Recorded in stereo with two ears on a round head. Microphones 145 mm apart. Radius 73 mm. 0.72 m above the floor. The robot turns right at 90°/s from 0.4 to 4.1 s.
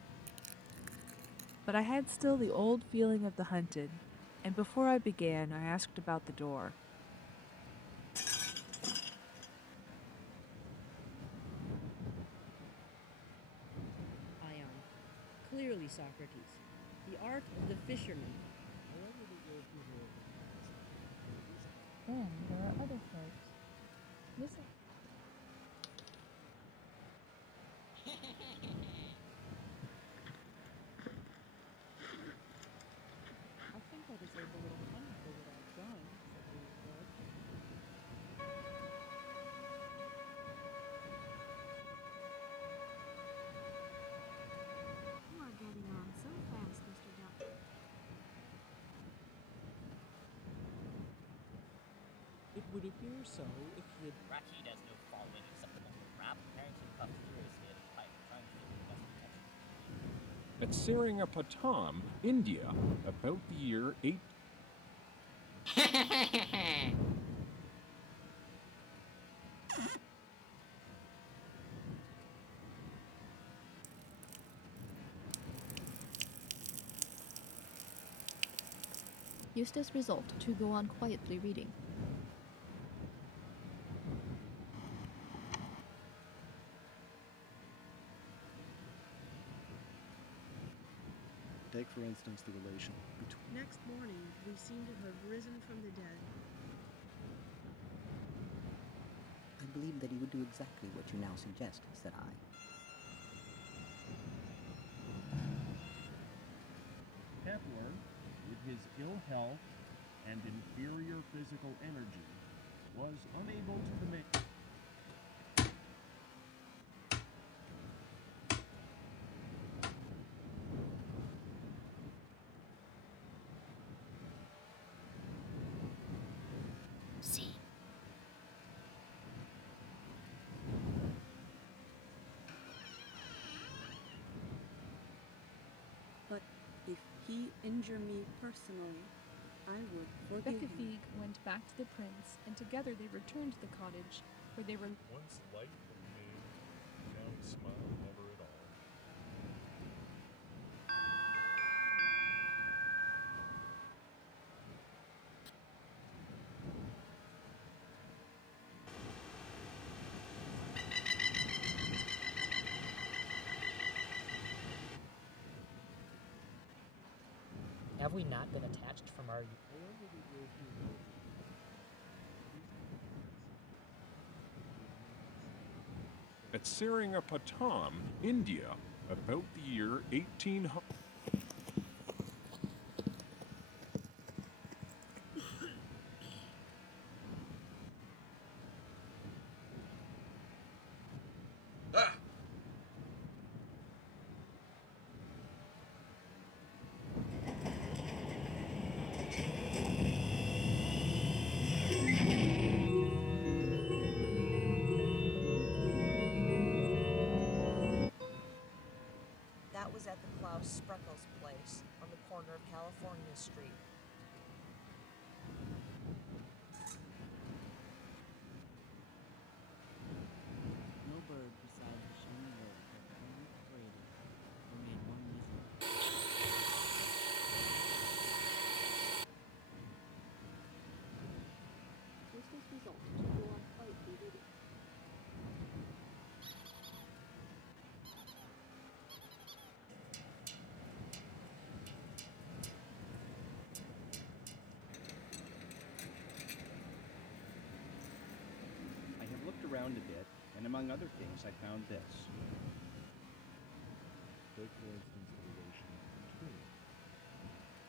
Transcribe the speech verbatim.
But I had still the old feeling of the hunted, and before I began, I asked about the door. Ion. Clearly, Socrates. The art of the fisherman. Then there are other folks. Listen. I think I deserve a little money for what I've done, you are getting on so fast, Mister Doctor. It would appear so if he had... Rashid has no following except among the rap, Harrington puffed furiously at his pipe, trying to think of the best protection. At Seringapatam, India, about the year eight... Eustace resolved to go on quietly reading. Take, for instance, the relation between... Next morning, we seem to have risen from the dead. I believe that he would do exactly what you now suggest, said I. Kepler, with his ill health and inferior physical energy, was unable to commit... But if he injure me personally, I would forgive him. Bécafigue went back to the prince, and together they returned to the cottage, where they were once light and made, now he smiled never at all. Have we not been attached from our... At Seringapatam, India, about the year eighteen hundred... At the Klaus Spreckles place on the corner of California Street. No bird beside the shining road that only paraded or made one music. Eustace resolved to go on quietly reading. Around a bit, and among other things, I found this. Take, for instance, the relation between.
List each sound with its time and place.
0.3 s crushing: 45° right (ahead or behind); by 1.6 s 30° right (ahead or behind)
1.7 s a woman speaking: 5° left (ahead or behind); by 6.8 s 10° left (ahead or behind)
8.2 s a rattle: 15° left (ahead or behind)
14.4 s a man speaking: 60° left (ahead or behind)
18.9 s a man speaking: 85° left
22.1 s a woman speaking: 35° right (ahead or behind)
25.8 s a dropped coin: 45° left (ahead or behind)
27.9 s laughter: 25° left (ahead or behind)
29.8 s a zipper: 80° left
33.7 s a woman speaking: 15° left (ahead or behind)
38.4 s a violin: 15° left (ahead or behind)
45.3 s a woman speaking: 5° left (ahead or behind)
47.4 s a cowbell: 5° right (ahead or behind)
52.5 s a woman speaking: centre (ahead or behind)
54.3 s a man speaking: 45° left (ahead or behind)
60.6 s a man speaking: 35° right (ahead or behind)
65.7 s laughter: 5° right (ahead or behind)
69.7 s a cupboard door: 75° right (ahead or behind)
73.8 s dripping: 45° right (ahead or behind)
79.5 s a woman speaking: 45° left (ahead or behind)
84.7 s a bell: 45° left (ahead or behind)
91.7 s a man speaking: 55° left (ahead or behind)
93.5 s a woman speaking: 55° left (ahead or behind)
99.6 s a man speaking: 25° left (ahead or behind)
102.5 s a violin: 50° left (ahead or behind)
105.1 s a door slam: 10° left (ahead or behind)
107.5 s a man speaking: 50° right (ahead or behind)
114.3 s an alarm clock: 65° left (ahead or behind)
127.2 s whispering: 5° right (ahead or behind)
132.5 s a squeak: 60° left (ahead or behind)
136.3 s a woman speaking: 65° right (ahead or behind)
140.4 s a woman speaking: 30° left (ahead or behind)
145.1 s a man speaking: 40° left (ahead or behind)
150.9 s a bell: 60° right (ahead or behind)
155.4 s chopping: 75° left (ahead or behind)
158.9 s a bird: 5° left (ahead or behind)
168.0 s a man speaking: 30° right (ahead or behind)
169.7 s a man speaking: 20° left (ahead or behind)
176.5 s a man speaking: 40° left (ahead or behind)
180.9 s running footsteps: 30° left (ahead or behind); by 185.2 s 55° right (ahead or behind)
185.3 s a cough: 35° left (ahead or behind)
191.9 s a shout: 70° right (ahead or behind)
197.3 s an explosion: centre (ahead or behind)
201.9 s a chime: 10° right (ahead or behind)
208.2 s a piano: 30° right (ahead or behind)
209.7 s a woman speaking: centre (ahead or behind)
216.7 s a squeak: 65° right (ahead or behind)
221.0 s a man speaking: 80° left
225.8 s a blender: 35° right (ahead or behind)
232.3 s a woman speaking: 30° right (ahead or behind)
236.4 s a squeak: 35° right (ahead or behind)
239.9 s knocking: 55° right (ahead or behind)
244.9 s a dropped coin: 45° left (ahead or behind)
249.2 s a man speaking: 45° left (ahead or behind)
254.6 s a man speaking: 10° left (ahead or behind)